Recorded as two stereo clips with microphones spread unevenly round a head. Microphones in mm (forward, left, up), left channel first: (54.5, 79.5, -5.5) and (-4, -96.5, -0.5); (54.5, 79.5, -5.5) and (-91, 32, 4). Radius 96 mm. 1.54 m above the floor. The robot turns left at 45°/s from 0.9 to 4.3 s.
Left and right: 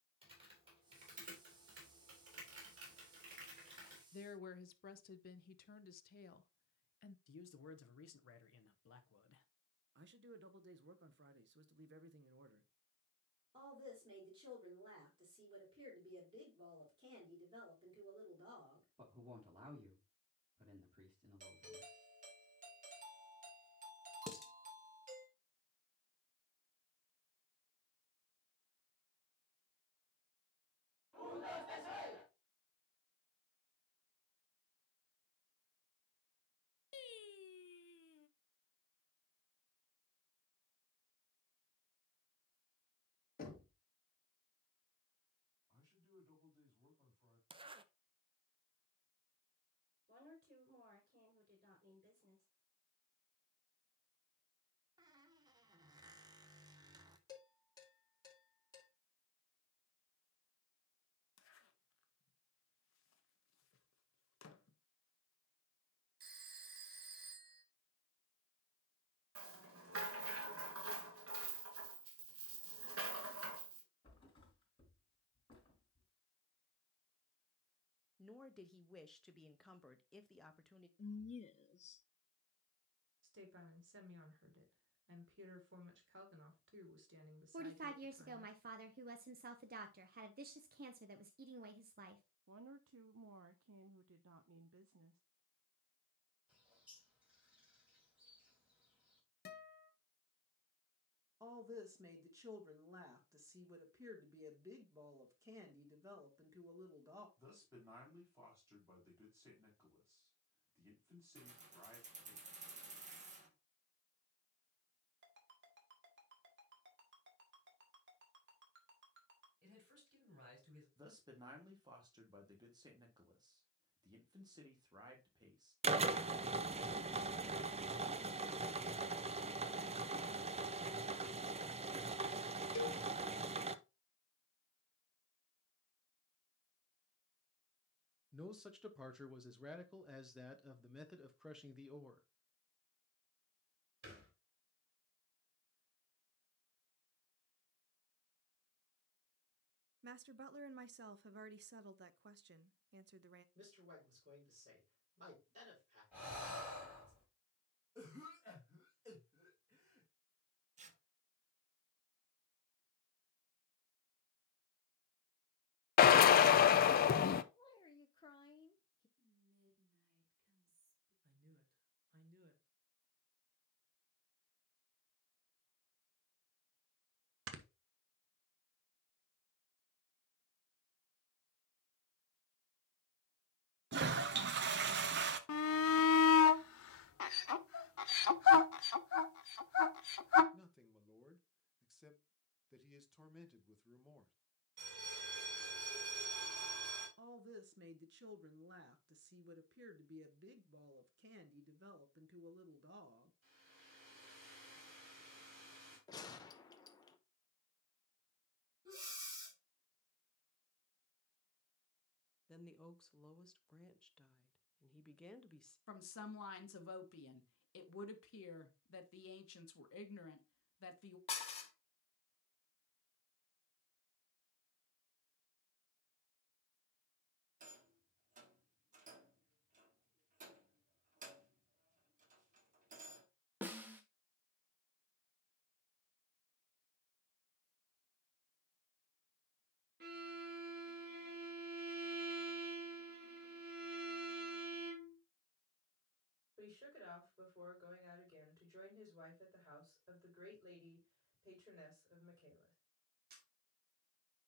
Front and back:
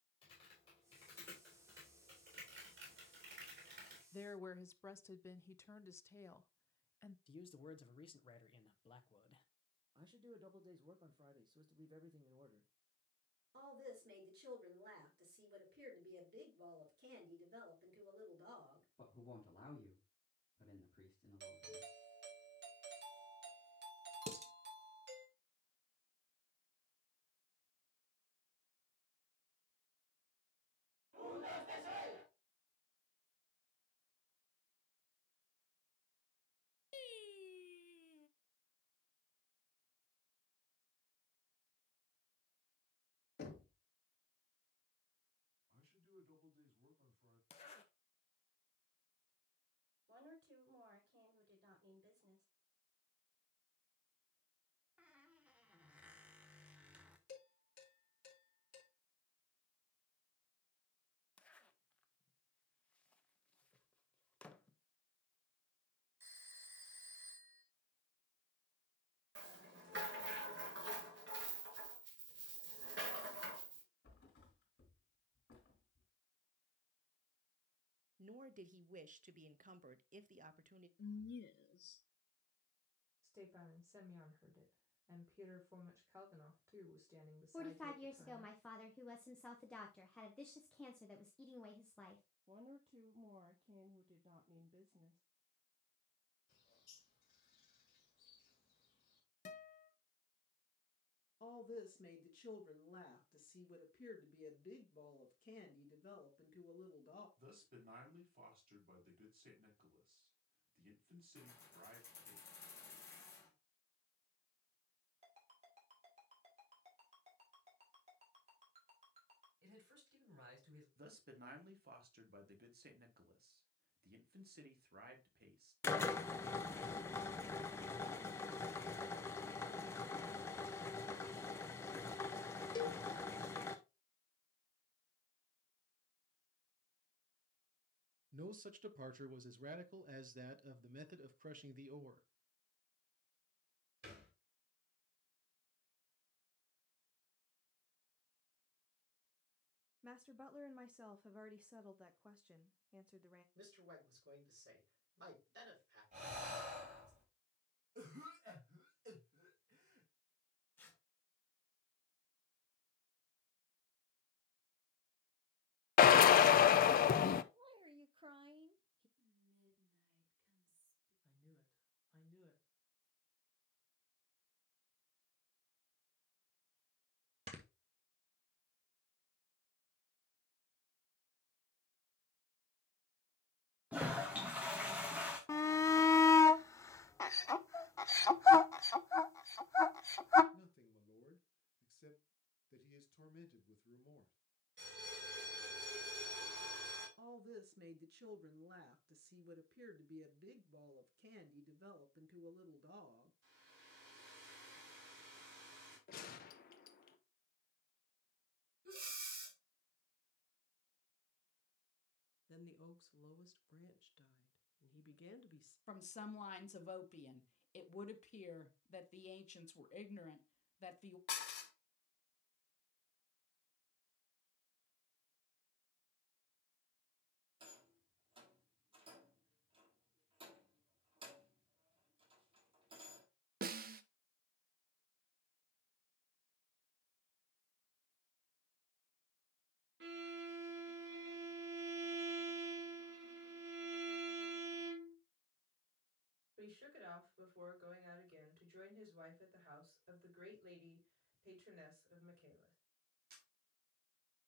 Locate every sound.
0.2 s typing on a keyboard: 50° right, 3 m; by 4.0 s 170° left, 3 m
4.1 s a woman speaking: 95° left, 0.6 m; by 7.2 s 90° left, 0.6 m
7.3 s a man speaking: 75° left, 0.8 m
9.9 s a man speaking: 100° right, 0.8 m
13.5 s a woman speaking: 175° right, 4 m
19.0 s a man speaking: 45° right, 2.5 m
21.4 s a doorbell: 165° right, 1.8 m
24.3 s dishes clattering: 160° left, 1.2 m
31.1 s a shout: 165° left, 5 m
36.9 s singing: 55° left, 0.7 m
43.4 s knocking: 25° left, 2 m
45.7 s a man speaking: straight behind, 5.5 m
47.5 s a zipper: 45° right, 0.6 m
50.1 s a woman speaking: 155° right, 5.5 m
55.0 s a squeak: 105° right, 0.7 m
57.3 s dishes clattering: straight ahead, 3.5 m
61.4 s a zipper: 100° left, 1.0 m
66.2 s a phone ringing: 90° right, 1.3 m
69.3 s a rattle: 135° right, 1.9 m
74.0 s a thud: 10° left, 4 m
78.2 s a woman speaking: 160° left, 0.8 m
81.0 s a woman speaking: 15° left, 0.6 m
83.2 s a woman speaking: 85° right, 2.0 m
87.5 s a woman speaking: 70° right, 0.7 m
92.5 s a woman speaking: 100° right, 0.5 m
96.5 s a bird: 25° right, 3.5 m
99.5 s a guitar: 45° left, 1.0 m
101.4 s a woman speaking: 35° right, 2.5 m
107.4 s a man speaking: 175° left, 4.5 m
111.3 s keys jangling: 60° right, 1.6 m
115.2 s a ringtone: 115° right, 1.7 m
119.6 s a man speaking: 160° right, 5.5 m
121.0 s a man speaking: straight behind, 1.6 m
125.8 s a drill: 60° right, 0.5 m
132.8 s a cowbell: 80° left, 0.9 m
138.3 s a man speaking: 165° left, 0.9 m
144.0 s a thud: 140° right, 3 m
150.0 s a woman speaking: 75° right, 0.6 m
153.6 s a man speaking: 165° right, 5 m
156.1 s breathing: 170° left, 5.5 m
157.9 s a cough: 175° left, 3 m
160.8 s tearing paper: 65° right, 0.7 m
166.0 s a drill: 35° left, 0.6 m
167.5 s a woman speaking: 140° left, 0.9 m
169.2 s whispering: 155° right, 3.5 m
171.2 s a man speaking: 70° right, 1.7 m
177.5 s snoring: 105° right, 0.9 m
183.9 s a toilet flushing: 80° right, 0.7 m
185.5 s a shout: 90° left, 0.7 m
190.5 s a man speaking: 20° right, 1.2 m
194.8 s a bell: 125° right, 2.5 m
197.2 s a woman speaking: 140° right, 0.9 m
203.4 s a hair dryer: 155° right, 4.5 m
206.1 s a gunshot: 5° left, 0.8 m
208.8 s breathing: straight behind, 2.0 m
212.5 s a woman speaking: 15° right, 0.9 m
215.9 s a woman speaking: 60° left, 1.4 m
221.3 s dishes clattering: 15° left, 1.4 m
227.6 s a rattle: 130° right, 1.3 m
233.6 s a snare drum: 170° left, 0.6 m
240.0 s a violin: 155° right, 1.4 m
246.6 s a woman speaking: straight behind, 5 m
253.3 s a camera shutter: 145° right, 1.9 m